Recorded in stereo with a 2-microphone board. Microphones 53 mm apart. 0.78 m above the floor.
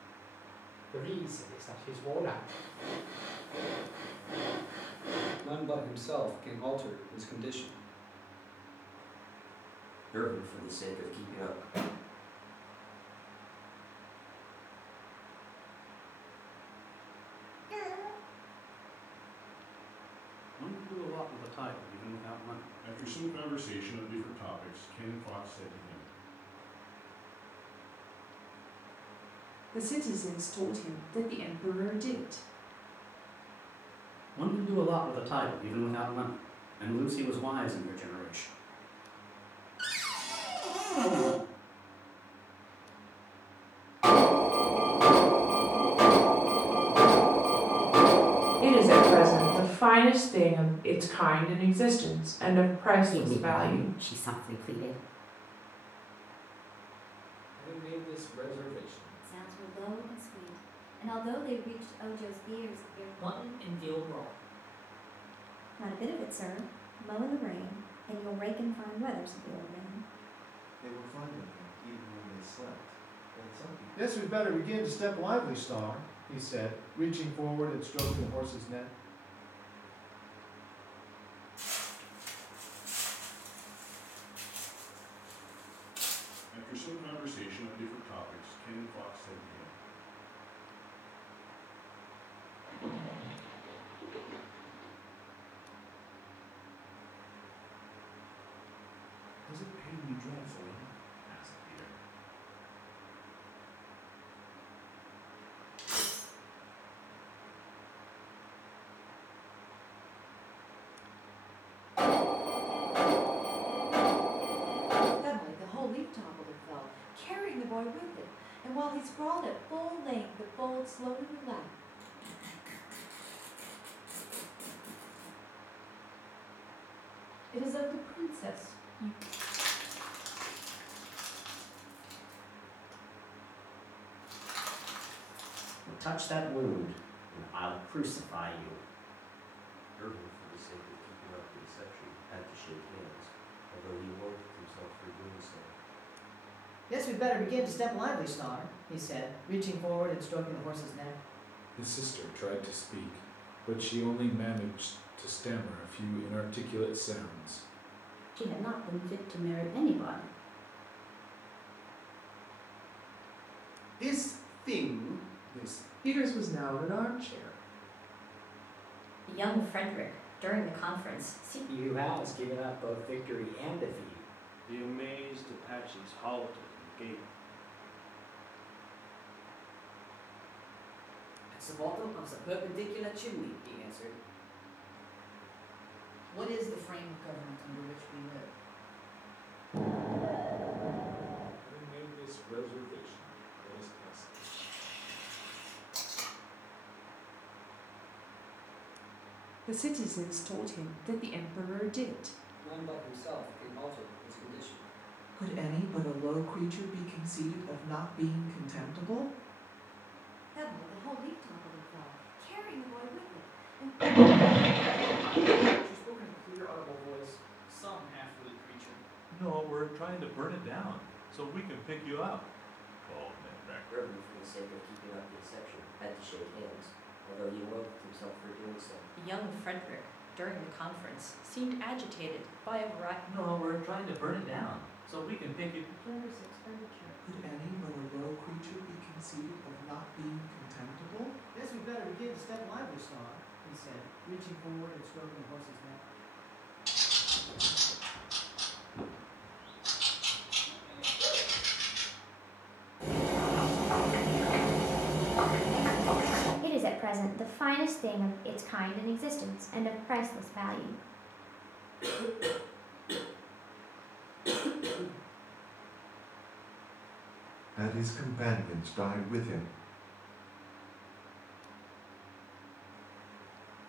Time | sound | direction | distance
0.9 | a man speaking | 25° left (ahead or behind) | 1.0 m
2.5 | breathing | 55° right (ahead or behind) | 0.6 m
5.4 | a man speaking | 10° right (ahead or behind) | 0.9 m
10.1 | a man speaking | 45° left (ahead or behind) | 1.0 m
11.6 | a thud | centre (ahead or behind) | 1.8 m
17.7 | a child speaking | centre (ahead or behind) | 0.5 m
20.6 | a man speaking | 35° left (ahead or behind) | 0.7 m
22.8 | a man speaking | 55° right (ahead or behind) | 1.9 m
29.7 | a woman speaking | 20° left (ahead or behind) | 0.7 m
34.4 | a man speaking | 40° right (ahead or behind) | 0.8 m
39.8 | a cupboard door | 10° right (ahead or behind) | 0.5 m
44.0 | an alarm | centre (ahead or behind) | 2.0 m
48.6 | a woman speaking | 20° right (ahead or behind) | 1.4 m
53.0 | a woman speaking | 40° left (ahead or behind) | 0.6 m
57.6 | a man speaking | 25° left (ahead or behind) | 1.0 m
59.2 | a woman speaking | 30° left (ahead or behind) | 0.9 m
63.2 | a man speaking | 10° right (ahead or behind) | 1.5 m
65.8 | a woman speaking | 35° right (ahead or behind) | 0.6 m
70.8 | a man speaking | 40° right (ahead or behind) | 0.7 m
74.0 | a man speaking | 30° right (ahead or behind) | 1.1 m
78.0 | a thud | 5° right (ahead or behind) | 0.9 m
81.6 | footsteps | 60° right (ahead or behind) | 1.8 m
86.5 | a man speaking | 25° right (ahead or behind) | 1.5 m
92.7 | a splash | 55° right (ahead or behind) | 0.7 m
99.5 | a man speaking | 15° left (ahead or behind) | 1.1 m
105.8 | a dropped coin | 25° right (ahead or behind) | 0.8 m
112.0 | an alarm | 10° left (ahead or behind) | 2 m
115.2 | a woman speaking | centre (ahead or behind) | 1.1 m
122.0 | tearing paper | 45° right (ahead or behind) | 0.8 m
127.5 | a woman speaking | 25° left (ahead or behind) | 1.6 m
129.2 | crumpling | centre (ahead or behind) | 0.9 m
135.9 | a man speaking | 65° right (ahead or behind) | 1.0 m
140.0 | a man speaking | 40° left (ahead or behind) | 1.7 m
146.9 | a man speaking | centre (ahead or behind) | 0.8 m
151.8 | a man speaking | 35° left (ahead or behind) | 0.7 m
158.4 | a woman speaking | centre (ahead or behind) | 0.7 m
164.0 | a man speaking | 10° right (ahead or behind) | 0.9 m
166.0 | a woman speaking | 10° right (ahead or behind) | 0.7 m
169.3 | a woman speaking | 40° left (ahead or behind) | 1.0 m
171.7 | a man speaking | 50° right (ahead or behind) | 1.3 m
174.7 | a man speaking | 20° right (ahead or behind) | 0.7 m
181.5 | a man speaking | centre (ahead or behind) | 0.7 m
186.3 | a man speaking | 5° right (ahead or behind) | 2 m
189.7 | an explosion | 35° right (ahead or behind) | 0.6 m
191.6 | a man speaking | 20° left (ahead or behind) | 1.0 m
194.3 | a running tap | 75° right (ahead or behind) | 1.2 m
195.9 | tape being pulled | 15° right (ahead or behind) | 1.0 m
199.7 | a woman speaking | 20° right (ahead or behind) | 0.5 m
202.6 | a man speaking | 45° left (ahead or behind) | 1.2 m
205.4 | a woman speaking | 15° right (ahead or behind) | 1.0 m
210.6 | a woman speaking | 60° right (ahead or behind) | 1.0 m
214.0 | a splash | 30° right (ahead or behind) | 1.3 m
215.8 | a man speaking | 10° left (ahead or behind) | 0.8 m
219.3 | a man speaking | 10° right (ahead or behind) | 0.6 m
223.9 | a man speaking | 15° right (ahead or behind) | 1.1 m
229.2 | a woman speaking | 5° right (ahead or behind) | 0.6 m
233.2 | a man speaking | 50° right (ahead or behind) | 1.8 m
235.9 | a woman speaking | 30° left (ahead or behind) | 1.6 m
237.2 | a woman speaking | 5° left (ahead or behind) | 1.6 m
241.5 | a man speaking | 60° right (ahead or behind) | 2 m
246.9 | a bird | 5° left (ahead or behind) | 1.8 m
253.0 | boiling | 35° left (ahead or behind) | 1.2 m
256.6 | a woman speaking | 55° right (ahead or behind) | 0.6 m
262.0 | a cough | 60° right (ahead or behind) | 1.4 m
267.8 | a man speaking | 40° right (ahead or behind) | 0.8 m